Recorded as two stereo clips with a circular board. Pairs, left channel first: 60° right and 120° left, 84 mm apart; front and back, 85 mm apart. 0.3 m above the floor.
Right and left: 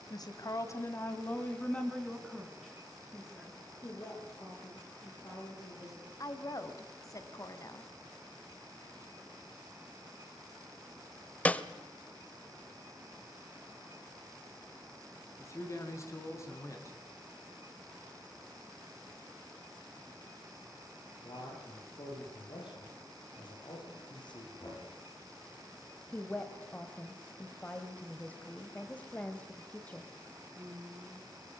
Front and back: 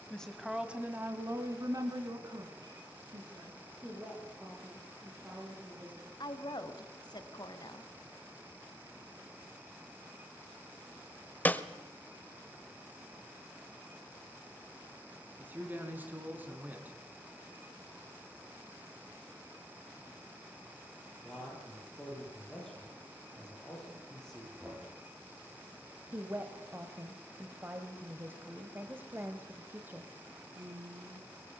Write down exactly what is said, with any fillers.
Mister Carlton and I will always remember your courage, he said. He left Carlton and followed the lady. I rode, said Coronel. He threw down his tools and went. Lot was closing the restaurant and the open received orders. He wept often, confiding to me his grief and his plans for the future.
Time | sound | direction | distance
0.1 | a woman speaking | 75° right | 2 m
3.8 | a woman speaking | 110° right | 8 m
6.2 | a woman speaking | 20° right | 2 m
11.4 | a snare drum | 25° right | 1.0 m
15.4 | a man speaking | 110° right | 3.5 m
21.2 | a man speaking | 85° right | 9 m
24.6 | knocking | 105° right | 7.5 m
26.1 | a woman speaking | 125° right | 1.9 m
30.5 | a woman speaking | 175° right | 4 m